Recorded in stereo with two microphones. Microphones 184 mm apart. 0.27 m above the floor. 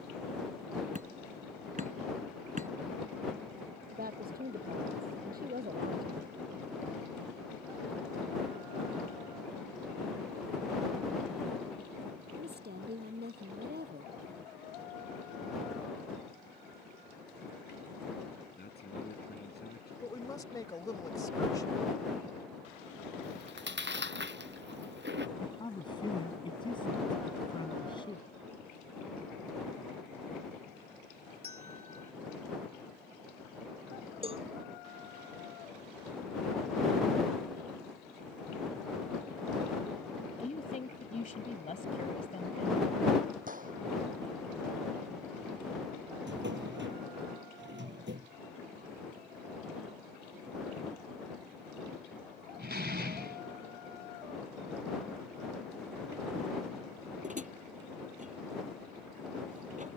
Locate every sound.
0.9 s hammering: 45° right (ahead or behind)
3.9 s a woman speaking: 55° right (ahead or behind)
12.4 s a woman speaking: 60° right (ahead or behind)
18.4 s a man speaking: 65° left (ahead or behind)
20.0 s a woman speaking: 20° left (ahead or behind)
23.2 s chewing: 75° right (ahead or behind)
25.4 s a man speaking: 25° left (ahead or behind)
31.4 s a bell: 60° right (ahead or behind)
34.2 s a cowbell: 30° right (ahead or behind)
40.4 s a woman speaking: 45° left (ahead or behind)
43.5 s a gunshot: 45° right (ahead or behind)
46.2 s a drawer: 80° right
52.6 s a door slam: 65° right (ahead or behind)
57.2 s dishes clattering: 45° right (ahead or behind)